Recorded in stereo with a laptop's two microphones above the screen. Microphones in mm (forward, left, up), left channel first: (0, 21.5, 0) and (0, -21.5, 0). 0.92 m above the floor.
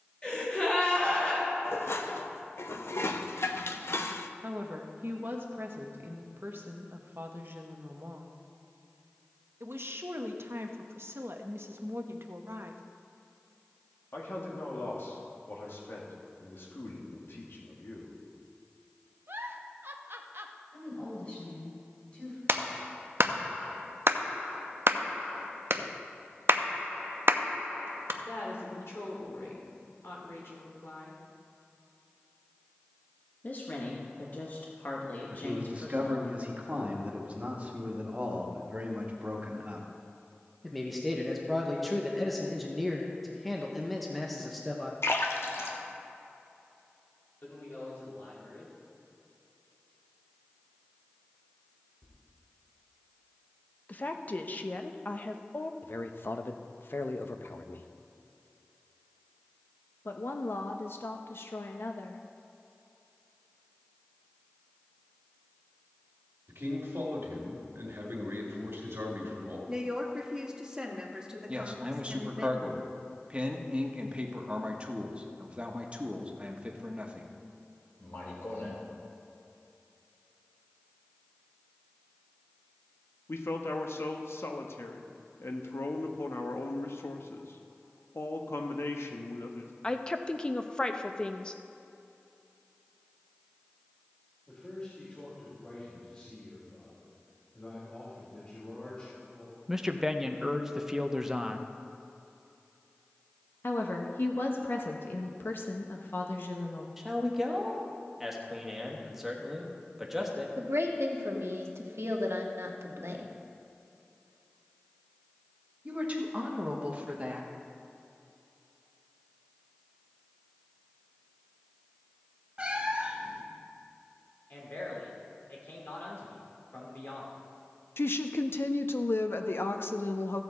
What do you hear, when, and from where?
0.2 s a gasp: 25° left (ahead or behind), 3 m
1.6 s dishes clattering: 75° left (ahead or behind), 0.6 m
4.4 s a woman speaking: 55° right (ahead or behind), 1.0 m
9.6 s a woman speaking: 65° right (ahead or behind), 0.9 m
14.1 s a man speaking: 65° left (ahead or behind), 2 m
19.3 s a giggle: 65° right (ahead or behind), 0.7 m
20.7 s a woman speaking: 30° left (ahead or behind), 4 m
22.5 s a clap: 65° right (ahead or behind), 0.6 m
28.2 s a woman speaking: 70° left (ahead or behind), 2.5 m
33.4 s a woman speaking: 45° left (ahead or behind), 1.3 m
35.3 s a man speaking: 35° right (ahead or behind), 1.3 m
40.6 s a man speaking: centre (ahead or behind), 0.8 m
45.0 s a splash: 80° left, 1.2 m
47.4 s a man speaking: 55° left (ahead or behind), 3 m
52.0 s a squeak: 65° left (ahead or behind), 1.9 m
53.9 s a woman speaking: 40° left (ahead or behind), 0.8 m
55.8 s a man speaking: 55° left (ahead or behind), 0.6 m
60.0 s a woman speaking: 65° left (ahead or behind), 0.6 m
66.5 s a man speaking: 80° right, 1.9 m
69.7 s a woman speaking: 15° right (ahead or behind), 1.9 m
71.5 s a man speaking: 25° right (ahead or behind), 1.4 m
78.0 s a man speaking: 65° left (ahead or behind), 3 m
83.3 s a man speaking: 80° left, 0.9 m
89.8 s a woman speaking: 20° left (ahead or behind), 0.5 m
94.5 s a man speaking: 25° left (ahead or behind), 3.5 m
99.7 s a man speaking: 10° right (ahead or behind), 0.5 m
103.6 s a woman speaking: 55° left (ahead or behind), 1.0 m
107.0 s a man speaking: 10° right (ahead or behind), 1.2 m
110.6 s a woman speaking: 75° right (ahead or behind), 1.3 m
115.8 s a woman speaking: 30° right (ahead or behind), 1.0 m
122.6 s a cat meowing: 25° right (ahead or behind), 1.5 m
124.5 s a man speaking: 55° left (ahead or behind), 3 m
128.0 s a woman speaking: 65° left (ahead or behind), 0.7 m